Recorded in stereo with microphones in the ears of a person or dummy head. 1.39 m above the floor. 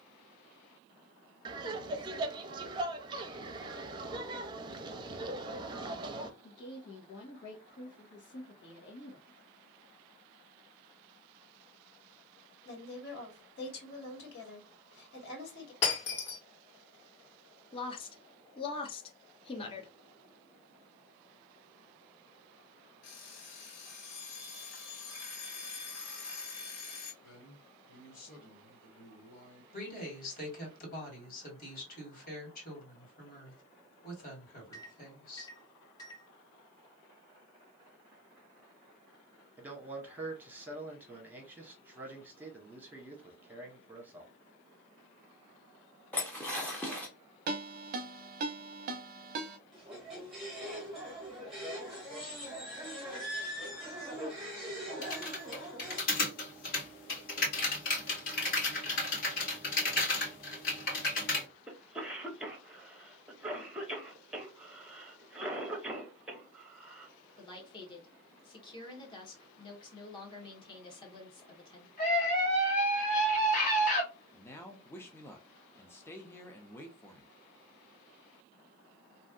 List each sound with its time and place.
1.4 s laughter: 25° right (ahead or behind), 0.7 m
6.4 s a woman speaking: 70° left (ahead or behind), 1.0 m
12.7 s a woman speaking: 60° left (ahead or behind), 2 m
15.8 s breaking glass: 40° left (ahead or behind), 2.5 m
17.7 s a woman speaking: 35° left (ahead or behind), 0.8 m
23.0 s an alarm clock: 65° left (ahead or behind), 1.7 m
27.2 s a man speaking: 75° left (ahead or behind), 1.5 m
29.7 s a woman speaking: 50° left (ahead or behind), 2.5 m
34.7 s a microwave: 20° left (ahead or behind), 1.0 m
39.6 s a man speaking: 5° right (ahead or behind), 1.1 m
46.1 s dishes clattering: 5° left (ahead or behind), 0.6 m
47.5 s a ringtone: 55° right (ahead or behind), 0.7 m
49.7 s a squeak: 5° right (ahead or behind), 1.2 m
55.0 s typing on a keyboard: 55° left (ahead or behind), 1.9 m
61.7 s a cough: 5° right (ahead or behind), 1.0 m
67.4 s a woman speaking: 30° left (ahead or behind), 1.3 m
72.0 s a scream: 55° left (ahead or behind), 2 m
74.3 s a man speaking: 15° left (ahead or behind), 0.5 m